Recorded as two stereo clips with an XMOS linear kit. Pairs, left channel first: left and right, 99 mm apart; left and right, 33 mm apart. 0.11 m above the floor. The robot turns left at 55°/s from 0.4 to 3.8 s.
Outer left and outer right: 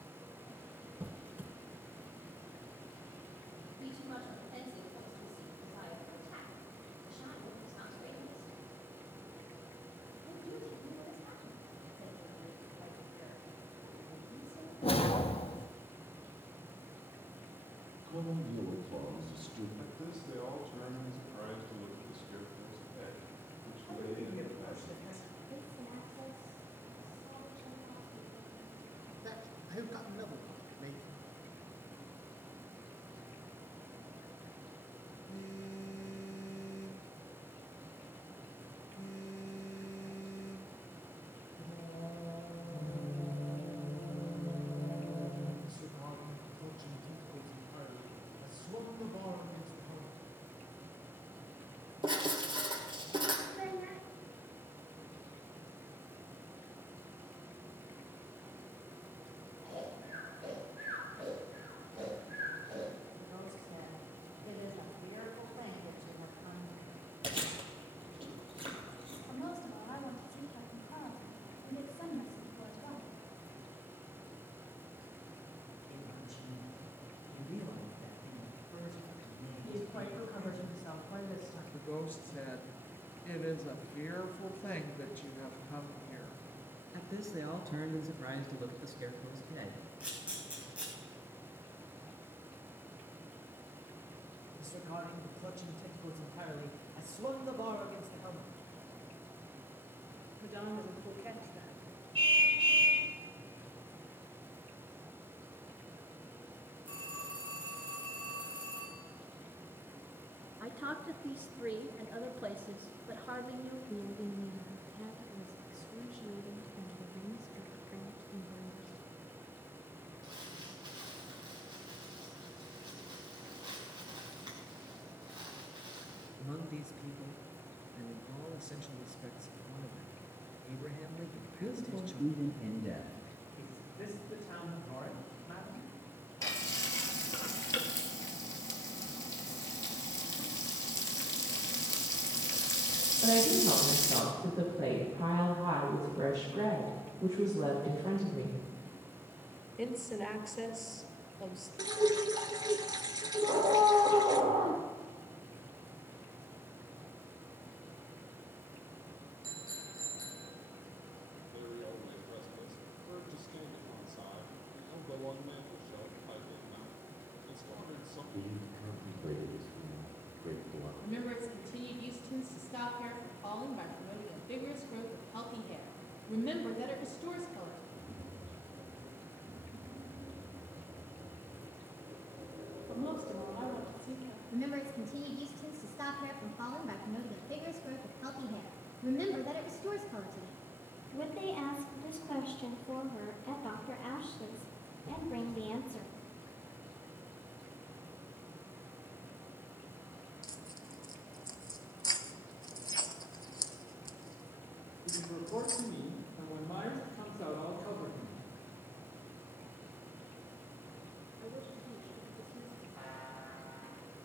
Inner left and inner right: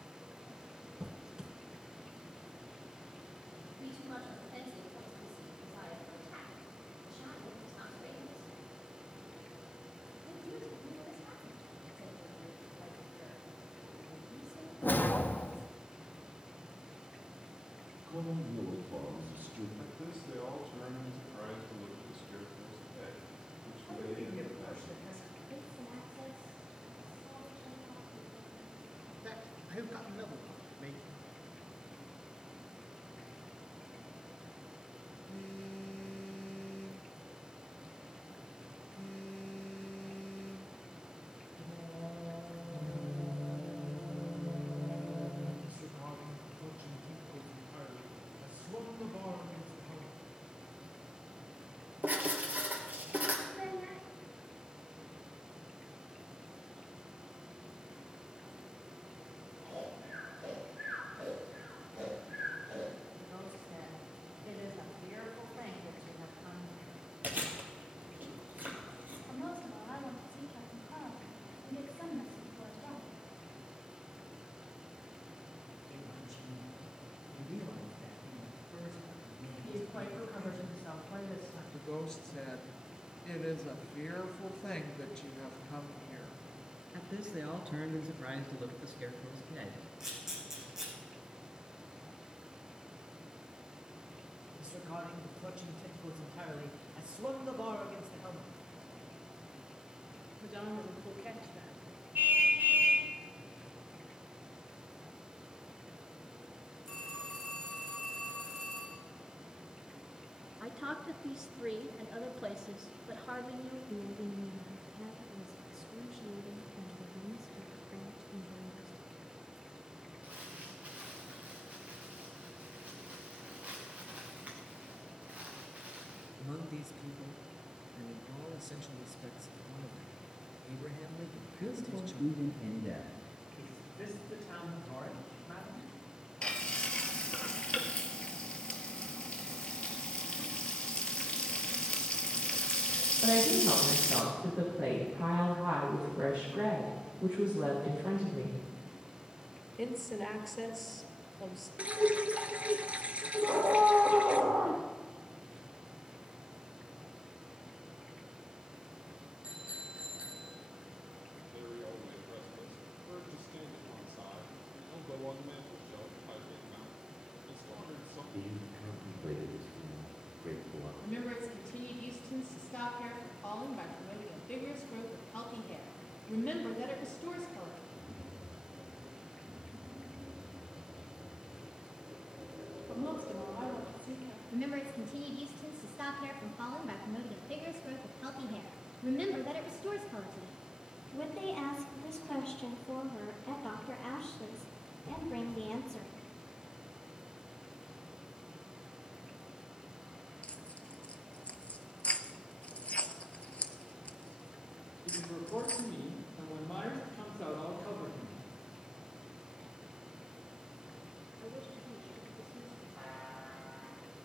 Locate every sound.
1.0 s a squeak: 20° right (ahead or behind), 0.6 m
3.8 s a woman speaking: 10° right (ahead or behind), 6 m
10.2 s a woman speaking: 10° right (ahead or behind), 6.5 m
14.8 s a whoosh: 80° left, 0.8 m
18.1 s a man speaking: 60° right (ahead or behind), 3 m
19.8 s a man speaking: 10° right (ahead or behind), 4.5 m
23.9 s a woman speaking: 30° left (ahead or behind), 6.5 m
25.5 s a woman speaking: 40° right (ahead or behind), 3 m
29.2 s a man speaking: 40° right (ahead or behind), 1.5 m
35.3 s a phone buzzing: 30° left (ahead or behind), 1.1 m
41.6 s singing: 45° left (ahead or behind), 3 m
45.6 s a man speaking: 45° right (ahead or behind), 2.5 m
52.0 s writing: 55° right (ahead or behind), 2.5 m
53.5 s a child speaking: 15° right (ahead or behind), 1.7 m
59.6 s snoring: 15° right (ahead or behind), 8 m
63.2 s a woman speaking: 60° right (ahead or behind), 7.5 m
67.2 s chewing: 60° right (ahead or behind), 3.5 m
69.3 s a woman speaking: 40° left (ahead or behind), 5 m
75.9 s a man speaking: 5° right (ahead or behind), 6 m
79.6 s a woman speaking: 35° left (ahead or behind), 5.5 m
81.7 s a woman speaking: 20° left (ahead or behind), 1.9 m
86.9 s a man speaking: 35° right (ahead or behind), 1.7 m
90.0 s a camera shutter: 10° right (ahead or behind), 4.5 m
94.6 s a man speaking: 25° right (ahead or behind), 2.5 m
100.4 s a woman speaking: 25° right (ahead or behind), 2 m
102.2 s a car horn: 65° right (ahead or behind), 8 m
106.8 s a phone ringing: 15° left (ahead or behind), 5.5 m
110.6 s a woman speaking: 20° right (ahead or behind), 1.2 m
113.9 s a woman speaking: 10° right (ahead or behind), 1.2 m
120.2 s crumpling: 45° right (ahead or behind), 4 m
126.4 s a man speaking: 10° right (ahead or behind), 1.4 m
131.6 s a man speaking: 10° right (ahead or behind), 1.6 m
133.6 s a man speaking: 25° left (ahead or behind), 5.5 m
136.4 s frying: 30° left (ahead or behind), 1.8 m
143.2 s a woman speaking: 35° right (ahead or behind), 6 m
149.8 s a woman speaking: centre (ahead or behind), 1.8 m
151.8 s dripping: 45° right (ahead or behind), 0.7 m
153.4 s a scream: 65° right (ahead or behind), 3.5 m
159.4 s a bicycle bell: 35° right (ahead or behind), 2.5 m
161.5 s a man speaking: 50° right (ahead or behind), 2.5 m
168.3 s a man speaking: 50° right (ahead or behind), 2.5 m
171.0 s a woman speaking: 25° left (ahead or behind), 2.5 m
177.9 s tapping: 35° right (ahead or behind), 7.5 m
182.9 s a woman speaking: 55° right (ahead or behind), 2.5 m
184.5 s a woman speaking: 30° right (ahead or behind), 1.9 m
191.1 s a woman speaking: 15° left (ahead or behind), 3 m
195.1 s a squeak: 40° right (ahead or behind), 7 m
200.4 s tearing paper: 45° left (ahead or behind), 0.7 m
205.1 s a man speaking: 30° left (ahead or behind), 3.5 m
211.4 s a woman speaking: 20° right (ahead or behind), 1.7 m
212.9 s a buzzer: centre (ahead or behind), 6 m